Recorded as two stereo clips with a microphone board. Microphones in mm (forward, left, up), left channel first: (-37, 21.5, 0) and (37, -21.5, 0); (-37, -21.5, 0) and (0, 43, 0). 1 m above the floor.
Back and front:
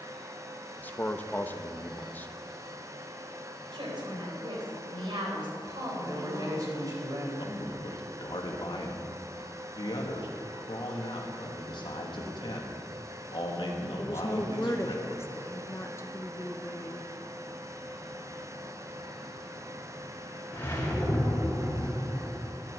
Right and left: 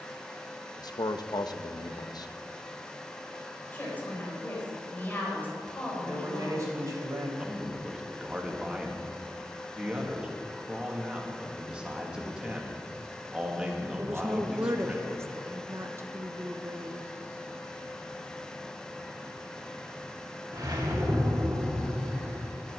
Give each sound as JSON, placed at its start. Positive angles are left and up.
{"t": 0.8, "sound": "a man speaking", "azimuth_deg": -140, "distance_m": 0.8}
{"t": 3.7, "sound": "a woman speaking", "azimuth_deg": -55, "distance_m": 4.0}
{"t": 6.0, "sound": "a man speaking", "azimuth_deg": 15, "distance_m": 4.0}
{"t": 7.4, "sound": "a man speaking", "azimuth_deg": 135, "distance_m": 1.8}
{"t": 14.0, "sound": "a woman speaking", "azimuth_deg": 100, "distance_m": 1.0}
{"t": 20.5, "sound": "a whoosh", "azimuth_deg": 90, "distance_m": 3.5}